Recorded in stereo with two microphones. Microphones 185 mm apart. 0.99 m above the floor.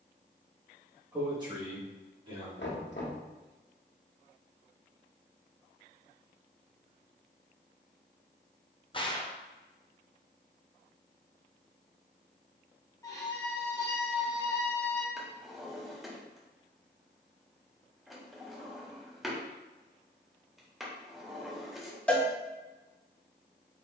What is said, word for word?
Poetry, yeah.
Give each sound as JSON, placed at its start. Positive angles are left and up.
{"t": 1.1, "sound": "a man speaking", "side_deg": -20, "distance_m": 1.4}
{"t": 2.6, "sound": "knocking", "side_deg": 75, "distance_m": 1.4}
{"t": 8.9, "sound": "a gunshot", "side_deg": 30, "distance_m": 0.6}
{"t": 13.0, "sound": "a violin", "side_deg": 20, "distance_m": 1.1}
{"t": 15.2, "sound": "a drawer", "side_deg": 0, "distance_m": 1.2}
{"t": 22.1, "sound": "a cowbell", "side_deg": 5, "distance_m": 0.8}